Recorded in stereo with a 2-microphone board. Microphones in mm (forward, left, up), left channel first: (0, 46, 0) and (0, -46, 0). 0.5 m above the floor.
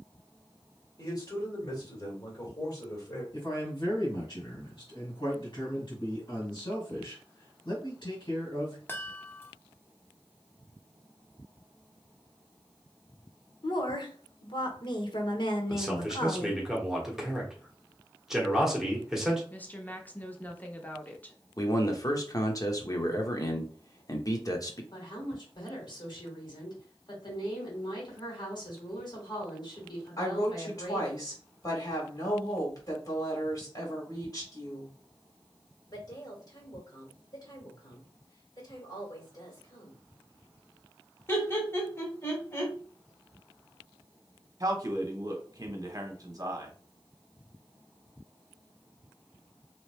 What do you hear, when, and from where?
1.0 s a man speaking: 40° left (ahead or behind), 2.5 m
3.3 s a man speaking: 55° left (ahead or behind), 2.5 m
8.9 s a chime: 25° left (ahead or behind), 0.6 m
13.6 s a woman speaking: 55° left (ahead or behind), 1.1 m
15.7 s a man speaking: 5° right (ahead or behind), 1.4 m
19.5 s a woman speaking: 20° left (ahead or behind), 0.8 m
21.6 s a man speaking: 40° left (ahead or behind), 0.8 m
24.9 s a woman speaking: 50° left (ahead or behind), 2 m
30.2 s a woman speaking: 40° left (ahead or behind), 2 m
35.9 s a woman speaking: 45° left (ahead or behind), 2.5 m
41.3 s laughter: 30° left (ahead or behind), 1.7 m
44.6 s a man speaking: 40° right (ahead or behind), 1.1 m